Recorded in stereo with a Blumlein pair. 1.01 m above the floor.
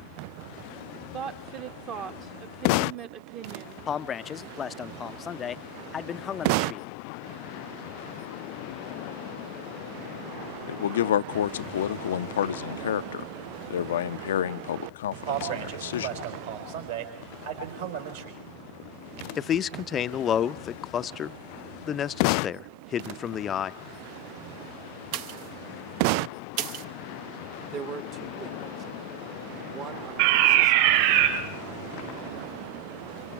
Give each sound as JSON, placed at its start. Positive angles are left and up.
{"t": 1.1, "sound": "a woman speaking", "azimuth_deg": -35, "distance_m": 1.2}
{"t": 3.9, "sound": "a man speaking", "azimuth_deg": 20, "distance_m": 0.5}
{"t": 10.7, "sound": "a man speaking", "azimuth_deg": 60, "distance_m": 0.5}
{"t": 15.3, "sound": "a man speaking", "azimuth_deg": -60, "distance_m": 4.5}
{"t": 19.4, "sound": "a man speaking", "azimuth_deg": 25, "distance_m": 0.5}
{"t": 25.1, "sound": "a pop", "azimuth_deg": -45, "distance_m": 0.6}
{"t": 27.7, "sound": "a man speaking", "azimuth_deg": -35, "distance_m": 1.2}
{"t": 30.2, "sound": "a fire alarm", "azimuth_deg": -50, "distance_m": 5.5}